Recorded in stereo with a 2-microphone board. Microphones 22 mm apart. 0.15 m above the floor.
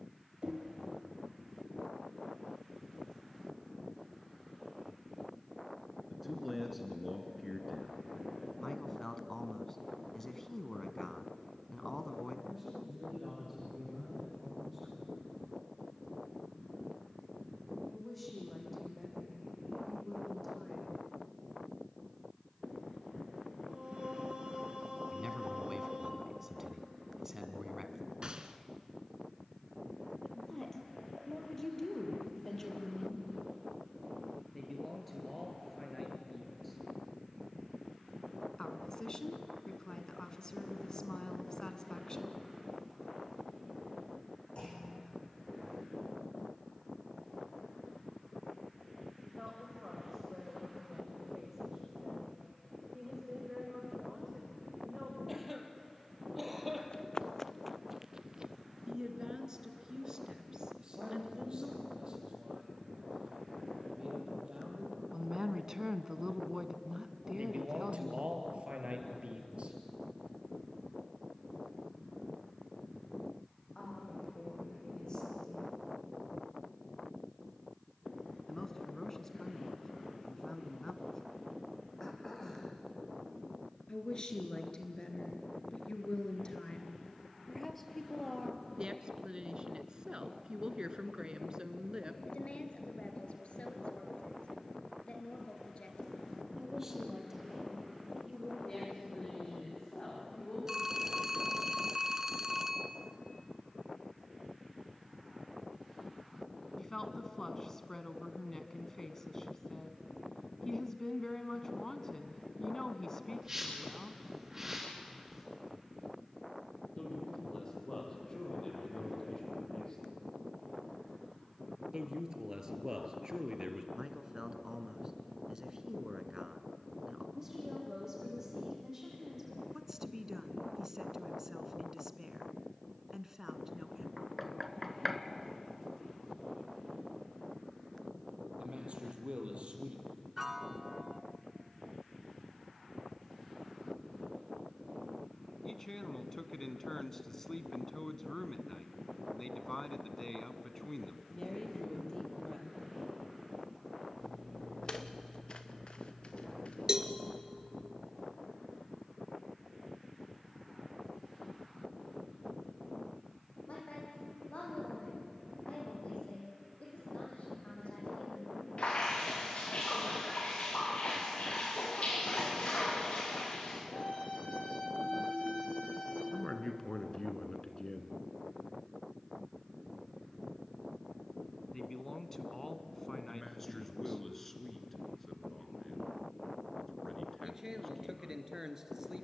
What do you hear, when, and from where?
0.4 s knocking: 50° right (ahead or behind), 4 m
6.1 s a man speaking: 5° right (ahead or behind), 1.5 m
8.6 s a man speaking: 20° left (ahead or behind), 1.4 m
12.5 s a man speaking: 5° right (ahead or behind), 7 m
17.9 s a woman speaking: centre (ahead or behind), 7 m
23.7 s singing: 50° right (ahead or behind), 2 m
25.1 s a man speaking: 20° right (ahead or behind), 1.5 m
28.2 s a gunshot: 45° right (ahead or behind), 1.5 m
30.2 s a woman speaking: 15° left (ahead or behind), 4.5 m
34.5 s a man speaking: 5° left (ahead or behind), 2.5 m
38.6 s a woman speaking: 30° left (ahead or behind), 1.8 m
44.5 s a clunk: 50° left (ahead or behind), 6 m
49.2 s a woman speaking: 15° right (ahead or behind), 9 m
55.3 s a cough: 5° right (ahead or behind), 4 m
56.9 s running footsteps: 50° left (ahead or behind), 0.6 m; by 58.5 s 40° right (ahead or behind), 0.9 m
58.9 s a woman speaking: 35° right (ahead or behind), 2.5 m
60.8 s a man speaking: 40° right (ahead or behind), 6 m
65.1 s a woman speaking: 30° right (ahead or behind), 1.2 m
67.4 s a man speaking: 65° right (ahead or behind), 3.5 m
73.8 s a woman speaking: 40° left (ahead or behind), 9.5 m
78.5 s a man speaking: 20° left (ahead or behind), 1.2 m
82.0 s throat clearing: 20° left (ahead or behind), 3 m
83.9 s a woman speaking: 40° left (ahead or behind), 3 m
87.5 s a woman speaking: 10° left (ahead or behind), 3 m
88.8 s a woman speaking: 40° right (ahead or behind), 1.6 m
92.3 s a woman speaking: 60° left (ahead or behind), 3 m
96.6 s a woman speaking: 20° right (ahead or behind), 5 m
98.6 s a woman speaking: 50° left (ahead or behind), 10 m
100.7 s a phone ringing: 25° right (ahead or behind), 1.1 m
106.8 s a woman speaking: 20° left (ahead or behind), 1.3 m
113.4 s a whoosh: 20° right (ahead or behind), 9.5 m
117.0 s a man speaking: 30° left (ahead or behind), 6.5 m
121.9 s a man speaking: 35° right (ahead or behind), 2.5 m
124.0 s a man speaking: 30° right (ahead or behind), 1.8 m
127.3 s a woman speaking: 20° right (ahead or behind), 8.5 m
129.7 s a woman speaking: 20° right (ahead or behind), 1.5 m
134.2 s knocking: 5° left (ahead or behind), 1.3 m
138.6 s a man speaking: 60° right (ahead or behind), 4 m
140.4 s a piano: 15° right (ahead or behind), 0.8 m
145.7 s a man speaking: 20° left (ahead or behind), 1.1 m
151.3 s a woman speaking: 30° left (ahead or behind), 4.5 m
154.2 s footsteps: 25° left (ahead or behind), 2 m; by 157.9 s 70° left (ahead or behind), 3.5 m
156.9 s a cowbell: 30° right (ahead or behind), 1.6 m
163.7 s a woman speaking: 70° left (ahead or behind), 7.5 m
168.8 s dripping: 60° left (ahead or behind), 6 m
173.9 s a scream: 75° left (ahead or behind), 8.5 m
176.3 s a man speaking: 30° left (ahead or behind), 1.8 m
181.7 s a man speaking: 20° left (ahead or behind), 1.2 m
183.3 s a man speaking: 10° left (ahead or behind), 2 m
187.4 s a man speaking: 25° right (ahead or behind), 2 m